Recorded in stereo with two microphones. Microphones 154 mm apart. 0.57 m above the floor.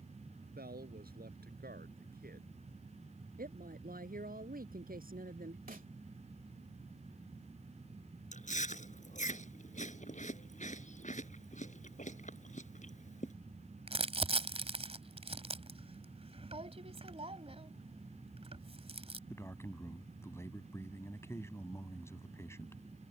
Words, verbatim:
Belle was left to guard the kid. It might lie here all week in case none of them... Why would you be so loud now? The darkened room, the labored breathing and occasional moanings of the patient.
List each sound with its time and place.
0.6 s a man speaking: 85° right; by 2.5 s 80° right
3.4 s a woman speaking: 70° right (ahead or behind)
5.7 s a snare drum: 65° right (ahead or behind)
8.3 s chewing: 55° left (ahead or behind)
13.9 s crumpling: 40° right (ahead or behind)
19.3 s a man speaking: 15° left (ahead or behind)